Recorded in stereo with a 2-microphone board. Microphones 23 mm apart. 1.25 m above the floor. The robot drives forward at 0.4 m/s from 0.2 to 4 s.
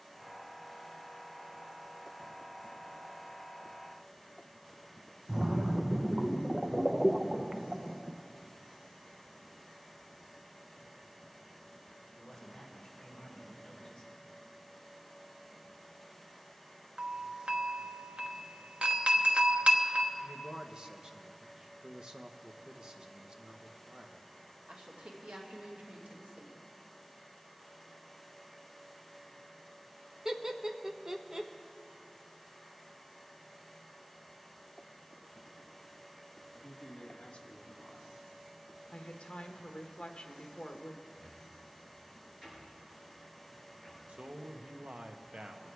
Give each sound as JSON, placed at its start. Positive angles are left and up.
{"t": 5.3, "sound": "a splash", "side_deg": -30, "distance_m": 0.7}
{"t": 12.2, "sound": "a man speaking", "side_deg": 15, "distance_m": 4.5}
{"t": 17.0, "sound": "a doorbell", "side_deg": -60, "distance_m": 1.0}
{"t": 20.2, "sound": "a man speaking", "side_deg": -35, "distance_m": 1.1}
{"t": 24.7, "sound": "a woman speaking", "side_deg": -75, "distance_m": 2.0}
{"t": 30.2, "sound": "laughter", "side_deg": -25, "distance_m": 1.0}
{"t": 36.5, "sound": "a man speaking", "side_deg": 60, "distance_m": 2.5}
{"t": 38.9, "sound": "a woman speaking", "side_deg": 50, "distance_m": 1.3}
{"t": 41.1, "sound": "a cupboard door", "side_deg": -5, "distance_m": 6.5}
{"t": 44.1, "sound": "a man speaking", "side_deg": -75, "distance_m": 1.1}